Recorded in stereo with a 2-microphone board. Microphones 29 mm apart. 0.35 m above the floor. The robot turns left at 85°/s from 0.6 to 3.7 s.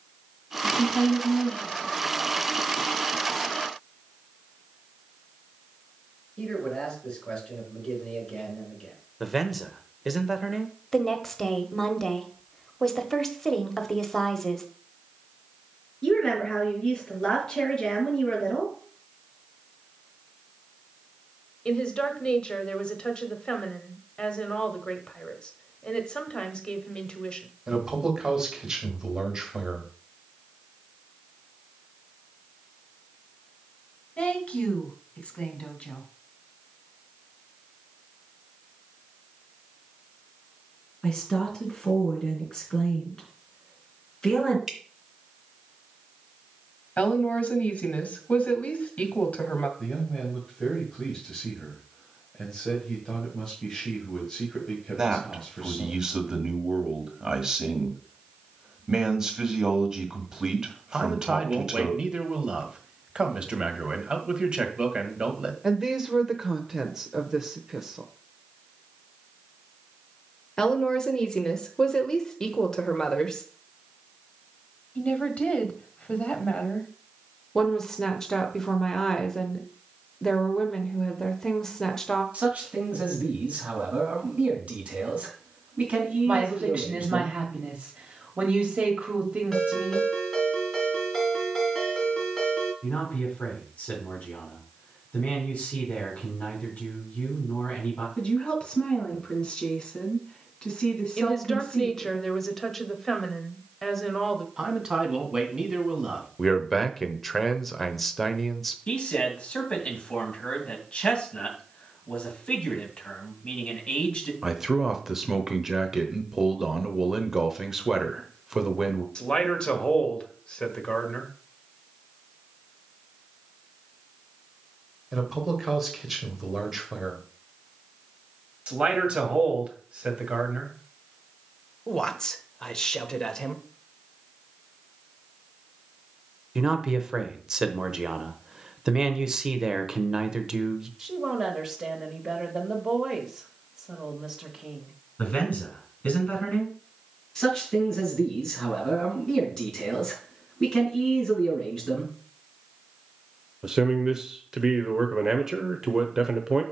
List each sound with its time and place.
0.6 s a woman speaking: 140° left, 2.5 m; by 2.0 s 25° left, 2.5 m
6.4 s a man speaking: 30° left (ahead or behind), 4.5 m
9.2 s a man speaking: centre (ahead or behind), 0.9 m
10.9 s a woman speaking: 10° left (ahead or behind), 1.3 m
16.0 s a woman speaking: 35° left (ahead or behind), 4 m
21.6 s a woman speaking: 35° left (ahead or behind), 1.4 m
27.7 s a man speaking: 25° right (ahead or behind), 2.0 m
34.2 s a woman speaking: 50° left (ahead or behind), 2 m
41.0 s a woman speaking: 25° left (ahead or behind), 3.5 m
44.7 s dripping: 15° right (ahead or behind), 1.4 m
47.0 s a woman speaking: 60° left (ahead or behind), 2.5 m
49.8 s a man speaking: 25° left (ahead or behind), 2 m
55.0 s a man speaking: 30° right (ahead or behind), 1.7 m
60.9 s a man speaking: 45° right (ahead or behind), 1.5 m
65.6 s a woman speaking: 15° right (ahead or behind), 0.9 m
70.6 s a woman speaking: 20° left (ahead or behind), 1.0 m
75.0 s a woman speaking: 50° left (ahead or behind), 1.7 m
77.5 s a woman speaking: 15° left (ahead or behind), 0.8 m
82.3 s a man speaking: 55° right (ahead or behind), 2.5 m
86.3 s a woman speaking: 50° right (ahead or behind), 1.6 m
89.5 s a ringtone: 15° left (ahead or behind), 2.5 m
92.8 s a man speaking: 60° left (ahead or behind), 3 m
98.2 s a woman speaking: 35° left (ahead or behind), 3 m
101.2 s a woman speaking: 10° left (ahead or behind), 1.2 m
104.6 s a man speaking: 20° right (ahead or behind), 2.5 m
106.4 s a man speaking: 5° left (ahead or behind), 0.9 m
108.9 s a man speaking: 45° left (ahead or behind), 2.5 m
114.4 s a man speaking: 15° right (ahead or behind), 0.9 m
119.2 s a man speaking: 35° left (ahead or behind), 1.6 m
125.1 s a man speaking: 10° right (ahead or behind), 1.8 m
128.7 s a man speaking: 45° right (ahead or behind), 1.9 m
131.9 s a man speaking: 25° left (ahead or behind), 1.1 m
136.6 s a man speaking: 25° right (ahead or behind), 0.9 m
141.0 s a woman speaking: 25° right (ahead or behind), 1.3 m
145.2 s a man speaking: 65° left (ahead or behind), 4.5 m
147.3 s a man speaking: 30° left (ahead or behind), 4 m
153.6 s a man speaking: 20° right (ahead or behind), 0.8 m